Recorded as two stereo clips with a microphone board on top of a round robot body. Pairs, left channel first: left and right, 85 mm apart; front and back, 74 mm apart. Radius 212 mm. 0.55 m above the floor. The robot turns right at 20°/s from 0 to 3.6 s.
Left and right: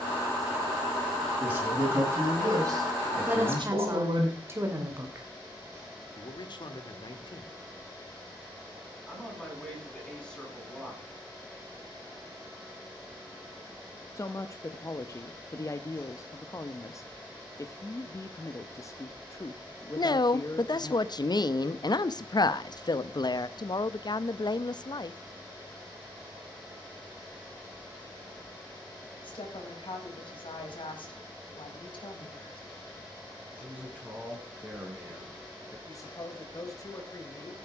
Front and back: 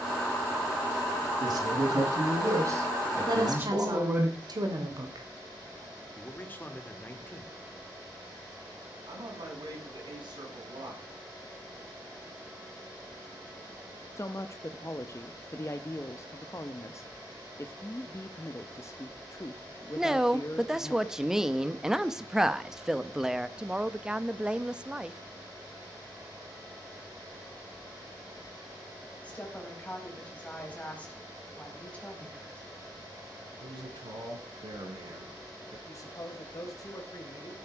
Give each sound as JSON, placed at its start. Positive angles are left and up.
{"t": 1.4, "sound": "a man speaking", "azimuth_deg": -165, "distance_m": 7.5}
{"t": 3.3, "sound": "a woman speaking", "azimuth_deg": -160, "distance_m": 2.5}
{"t": 6.2, "sound": "a man speaking", "azimuth_deg": 65, "distance_m": 2.5}
{"t": 9.1, "sound": "a man speaking", "azimuth_deg": 175, "distance_m": 7.5}
{"t": 14.2, "sound": "a woman speaking", "azimuth_deg": 45, "distance_m": 1.2}
{"t": 20.0, "sound": "a woman speaking", "azimuth_deg": 100, "distance_m": 1.0}
{"t": 23.6, "sound": "a woman speaking", "azimuth_deg": 105, "distance_m": 0.9}
{"t": 29.2, "sound": "a woman speaking", "azimuth_deg": 70, "distance_m": 5.0}
{"t": 33.6, "sound": "a man speaking", "azimuth_deg": -160, "distance_m": 9.5}
{"t": 35.9, "sound": "a man speaking", "azimuth_deg": 40, "distance_m": 4.5}